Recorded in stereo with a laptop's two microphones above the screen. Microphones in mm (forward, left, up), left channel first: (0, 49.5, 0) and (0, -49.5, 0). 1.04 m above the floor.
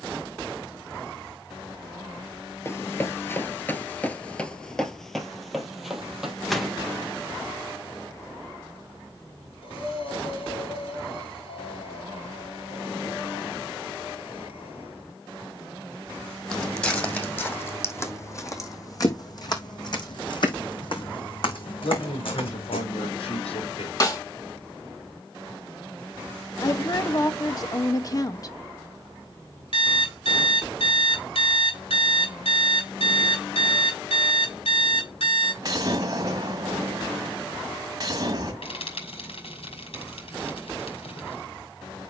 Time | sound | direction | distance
2.6 | running footsteps | 25° left (ahead or behind) | 1.2 m
6.5 | a gunshot | centre (ahead or behind) | 1.3 m
9.6 | breathing | 70° left (ahead or behind) | 4.5 m
16.5 | footsteps | 10° left (ahead or behind) | 3 m
21.8 | a man speaking | 85° left | 4 m
24.0 | a snare drum | 35° left (ahead or behind) | 2.5 m
26.6 | a woman speaking | 35° left (ahead or behind) | 1.1 m
29.7 | an alarm clock | 65° left (ahead or behind) | 3 m
35.6 | an explosion | 40° right (ahead or behind) | 1.9 m
38.6 | frying | 75° left (ahead or behind) | 6 m